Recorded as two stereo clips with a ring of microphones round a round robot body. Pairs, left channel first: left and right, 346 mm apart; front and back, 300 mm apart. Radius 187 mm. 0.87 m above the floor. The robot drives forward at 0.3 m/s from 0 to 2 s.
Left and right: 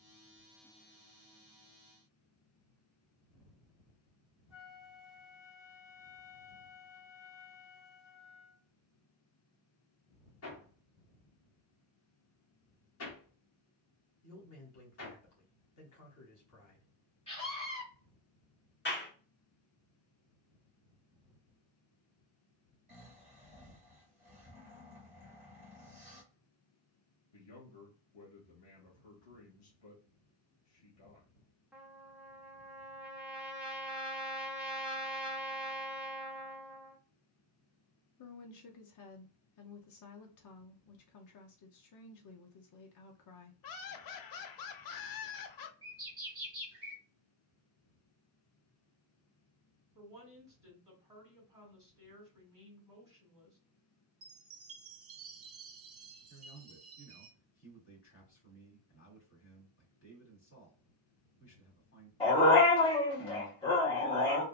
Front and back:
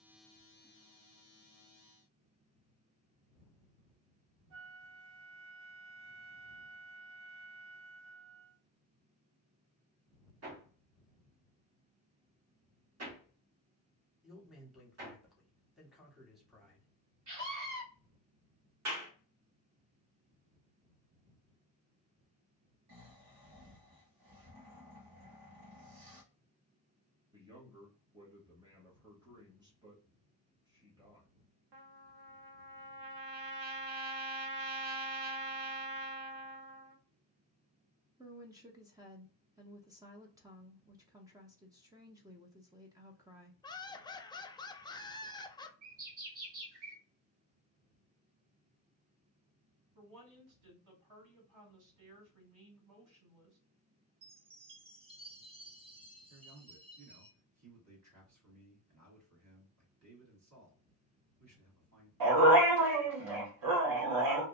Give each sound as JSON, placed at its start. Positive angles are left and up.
{"t": 4.5, "sound": "a flute", "azimuth_deg": 180, "distance_m": 1.2}
{"t": 10.4, "sound": "hammering", "azimuth_deg": 140, "distance_m": 1.3}
{"t": 14.2, "sound": "a man speaking", "azimuth_deg": 90, "distance_m": 1.2}
{"t": 17.3, "sound": "a scream", "azimuth_deg": 160, "distance_m": 1.6}
{"t": 18.9, "sound": "a clap", "azimuth_deg": 150, "distance_m": 1.5}
{"t": 22.9, "sound": "snoring", "azimuth_deg": -160, "distance_m": 1.1}
{"t": 27.3, "sound": "a man speaking", "azimuth_deg": 105, "distance_m": 1.0}
{"t": 31.7, "sound": "a trumpet", "azimuth_deg": -175, "distance_m": 0.6}
{"t": 38.2, "sound": "a woman speaking", "azimuth_deg": 105, "distance_m": 0.6}
{"t": 43.6, "sound": "laughter", "azimuth_deg": 75, "distance_m": 0.7}
{"t": 45.8, "sound": "a bird", "azimuth_deg": -165, "distance_m": 1.4}
{"t": 50.0, "sound": "a woman speaking", "azimuth_deg": 180, "distance_m": 1.9}
{"t": 54.2, "sound": "a chime", "azimuth_deg": -115, "distance_m": 0.7}
{"t": 56.3, "sound": "a man speaking", "azimuth_deg": 145, "distance_m": 1.9}
{"t": 62.2, "sound": "a dog barking", "azimuth_deg": 165, "distance_m": 1.2}